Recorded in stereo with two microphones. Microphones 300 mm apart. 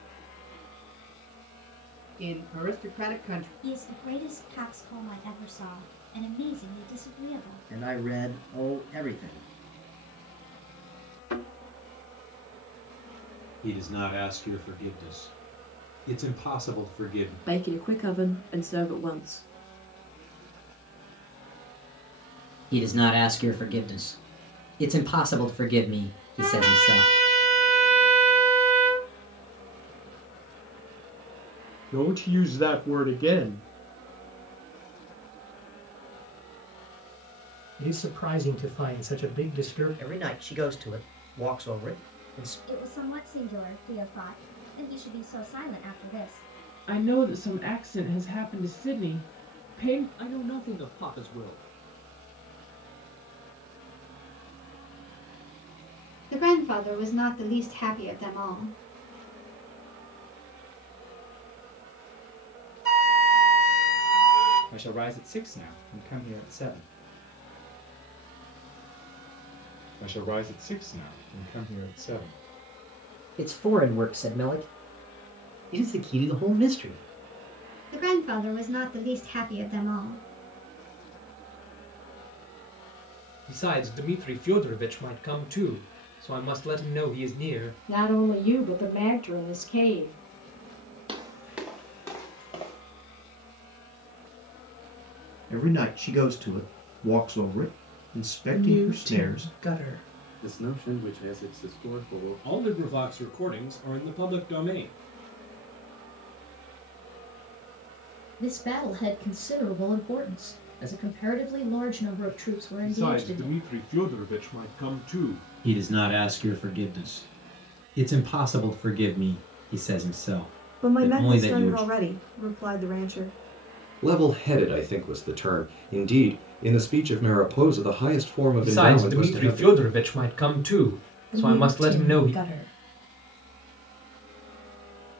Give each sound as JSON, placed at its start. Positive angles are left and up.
{"t": 2.2, "sound": "a man speaking", "side_deg": -30, "distance_m": 1.4}
{"t": 3.6, "sound": "a woman speaking", "side_deg": 70, "distance_m": 4.5}
{"t": 7.7, "sound": "a man speaking", "side_deg": 35, "distance_m": 2.0}
{"t": 11.3, "sound": "a thud", "side_deg": 85, "distance_m": 3.5}
{"t": 13.6, "sound": "a man speaking", "side_deg": 70, "distance_m": 4.0}
{"t": 17.5, "sound": "a woman speaking", "side_deg": 10, "distance_m": 1.2}
{"t": 22.7, "sound": "a man speaking", "side_deg": 15, "distance_m": 1.8}
{"t": 26.4, "sound": "a trumpet", "side_deg": -20, "distance_m": 1.9}
{"t": 31.9, "sound": "a woman speaking", "side_deg": 15, "distance_m": 1.1}
{"t": 37.8, "sound": "a man speaking", "side_deg": 55, "distance_m": 3.5}
{"t": 40.0, "sound": "a man speaking", "side_deg": 0, "distance_m": 1.8}
{"t": 42.7, "sound": "a woman speaking", "side_deg": 75, "distance_m": 3.5}
{"t": 46.9, "sound": "a woman speaking", "side_deg": 35, "distance_m": 2.0}
{"t": 50.2, "sound": "a man speaking", "side_deg": 45, "distance_m": 2.5}
{"t": 56.3, "sound": "a woman speaking", "side_deg": 55, "distance_m": 3.5}
{"t": 62.9, "sound": "a flute", "side_deg": 45, "distance_m": 0.9}
{"t": 64.7, "sound": "a man speaking", "side_deg": 35, "distance_m": 2.5}
{"t": 70.0, "sound": "a man speaking", "side_deg": 25, "distance_m": 2.5}
{"t": 73.4, "sound": "a man speaking", "side_deg": 5, "distance_m": 1.5}
{"t": 75.7, "sound": "a man speaking", "side_deg": -20, "distance_m": 1.3}
{"t": 77.9, "sound": "a woman speaking", "side_deg": -30, "distance_m": 1.8}
{"t": 83.5, "sound": "a man speaking", "side_deg": 30, "distance_m": 1.9}
{"t": 87.9, "sound": "a woman speaking", "side_deg": 55, "distance_m": 3.0}
{"t": 91.1, "sound": "footsteps", "side_deg": -20, "distance_m": 1.1}
{"t": 95.5, "sound": "a man speaking", "side_deg": 40, "distance_m": 3.0}
{"t": 98.5, "sound": "a woman speaking", "side_deg": 55, "distance_m": 1.8}
{"t": 100.4, "sound": "a man speaking", "side_deg": 60, "distance_m": 3.5}
{"t": 102.4, "sound": "a man speaking", "side_deg": 40, "distance_m": 3.5}
{"t": 108.4, "sound": "a woman speaking", "side_deg": 45, "distance_m": 2.0}
{"t": 112.8, "sound": "a man speaking", "side_deg": 65, "distance_m": 2.5}
{"t": 115.6, "sound": "a man speaking", "side_deg": -25, "distance_m": 1.6}
{"t": 120.8, "sound": "a woman speaking", "side_deg": -10, "distance_m": 1.2}
{"t": 124.0, "sound": "a man speaking", "side_deg": -20, "distance_m": 1.1}
{"t": 128.6, "sound": "a man speaking", "side_deg": 5, "distance_m": 1.6}
{"t": 131.3, "sound": "a woman speaking", "side_deg": 25, "distance_m": 2.0}